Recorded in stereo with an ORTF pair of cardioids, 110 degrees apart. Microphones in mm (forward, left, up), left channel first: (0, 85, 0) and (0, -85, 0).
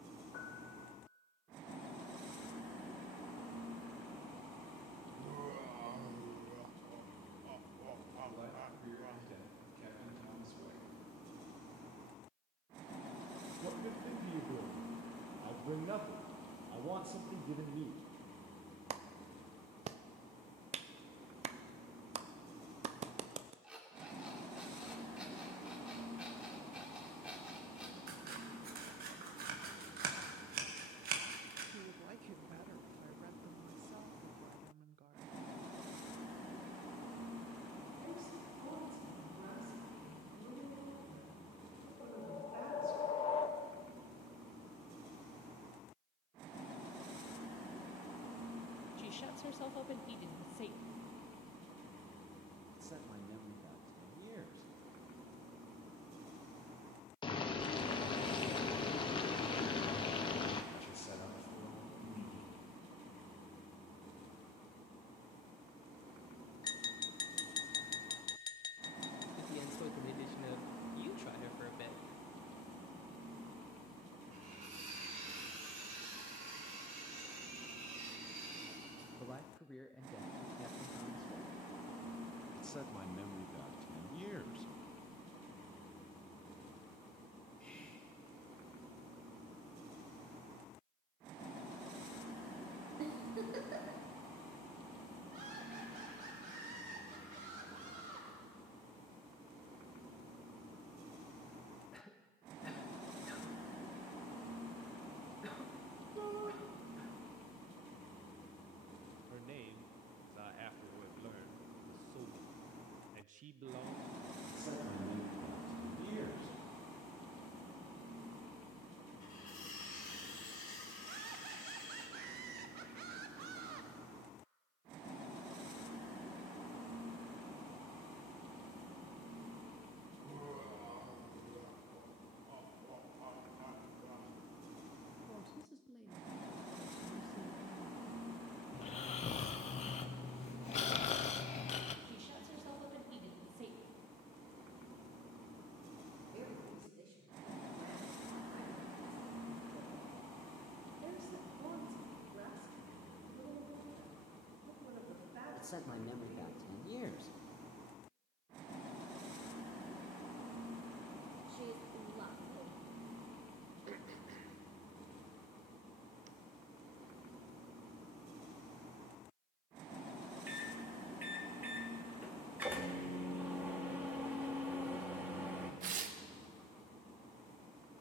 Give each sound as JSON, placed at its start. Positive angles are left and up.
{"t": 0.3, "sound": "a piano", "azimuth_deg": 70, "distance_m": 1.8}
{"t": 5.1, "sound": "laughter", "azimuth_deg": -60, "distance_m": 0.6}
{"t": 8.3, "sound": "a man speaking", "azimuth_deg": -60, "distance_m": 4.5}
{"t": 13.6, "sound": "a man speaking", "azimuth_deg": -35, "distance_m": 1.1}
{"t": 18.9, "sound": "a clap", "azimuth_deg": -40, "distance_m": 0.7}
{"t": 23.6, "sound": "an alarm clock", "azimuth_deg": -5, "distance_m": 2.5}
{"t": 28.1, "sound": "scissors", "azimuth_deg": -60, "distance_m": 2.0}
{"t": 31.7, "sound": "a woman speaking", "azimuth_deg": -50, "distance_m": 0.6}
{"t": 38.0, "sound": "a woman speaking", "azimuth_deg": -50, "distance_m": 6.0}
{"t": 42.0, "sound": "a whoosh", "azimuth_deg": 35, "distance_m": 1.1}
{"t": 49.0, "sound": "a woman speaking", "azimuth_deg": 40, "distance_m": 0.8}
{"t": 52.7, "sound": "a man speaking", "azimuth_deg": -20, "distance_m": 1.4}
{"t": 57.2, "sound": "boiling", "azimuth_deg": 30, "distance_m": 1.1}
{"t": 60.7, "sound": "a man speaking", "azimuth_deg": 35, "distance_m": 3.0}
{"t": 66.6, "sound": "tapping", "azimuth_deg": 25, "distance_m": 0.6}
{"t": 69.4, "sound": "a man speaking", "azimuth_deg": 65, "distance_m": 1.0}
{"t": 74.3, "sound": "cutlery clinking", "azimuth_deg": -50, "distance_m": 4.5}
{"t": 79.2, "sound": "a man speaking", "azimuth_deg": 5, "distance_m": 0.6}
{"t": 82.5, "sound": "a man speaking", "azimuth_deg": 5, "distance_m": 0.8}
{"t": 87.6, "sound": "whispering", "azimuth_deg": 5, "distance_m": 2.5}
{"t": 93.0, "sound": "a giggle", "azimuth_deg": -60, "distance_m": 1.8}
{"t": 95.3, "sound": "laughter", "azimuth_deg": -55, "distance_m": 6.0}
{"t": 101.9, "sound": "a cough", "azimuth_deg": 5, "distance_m": 1.6}
{"t": 106.2, "sound": "a shout", "azimuth_deg": -25, "distance_m": 3.0}
{"t": 109.3, "sound": "a man speaking", "azimuth_deg": -50, "distance_m": 0.6}
{"t": 114.5, "sound": "a man speaking", "azimuth_deg": -55, "distance_m": 3.0}
{"t": 119.2, "sound": "cutlery clinking", "azimuth_deg": 50, "distance_m": 4.5}
{"t": 121.1, "sound": "laughter", "azimuth_deg": -70, "distance_m": 1.6}
{"t": 130.1, "sound": "laughter", "azimuth_deg": -30, "distance_m": 2.5}
{"t": 135.2, "sound": "a woman speaking", "azimuth_deg": 0, "distance_m": 1.0}
{"t": 138.7, "sound": "snoring", "azimuth_deg": 40, "distance_m": 0.9}
{"t": 142.1, "sound": "a woman speaking", "azimuth_deg": -40, "distance_m": 3.5}
{"t": 146.1, "sound": "a woman speaking", "azimuth_deg": -50, "distance_m": 4.5}
{"t": 151.0, "sound": "a woman speaking", "azimuth_deg": -65, "distance_m": 3.5}
{"t": 155.6, "sound": "a man speaking", "azimuth_deg": 20, "distance_m": 1.1}
{"t": 161.5, "sound": "a woman speaking", "azimuth_deg": -30, "distance_m": 0.7}
{"t": 163.9, "sound": "throat clearing", "azimuth_deg": -45, "distance_m": 0.8}
{"t": 170.5, "sound": "a microwave", "azimuth_deg": -10, "distance_m": 2.0}
{"t": 175.8, "sound": "tearing paper", "azimuth_deg": -55, "distance_m": 1.2}